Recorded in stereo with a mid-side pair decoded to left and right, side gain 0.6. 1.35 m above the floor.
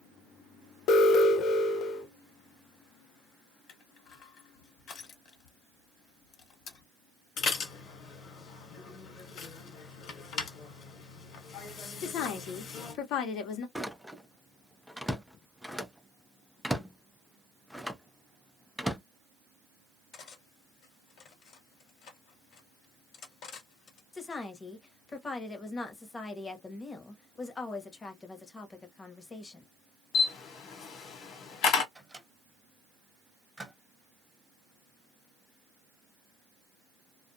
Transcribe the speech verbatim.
Society, provided it was not... Society, provided it was not society at the mill, was always attractive as a topic of conversation.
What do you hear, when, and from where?
0.9 s an alarm: 60° left, 0.6 m
3.7 s crushing: 55° left, 1.5 m
7.4 s dishes clattering: 65° left, 1.6 m
12.0 s a woman speaking: 65° left, 1.0 m
13.8 s a door slam: 5° left, 0.6 m
20.1 s cutlery clinking: 65° left, 1.4 m
24.1 s a woman speaking: 30° left, 1.2 m
30.1 s a camera shutter: 70° left, 1.4 m
31.9 s a microwave: 15° right, 1.4 m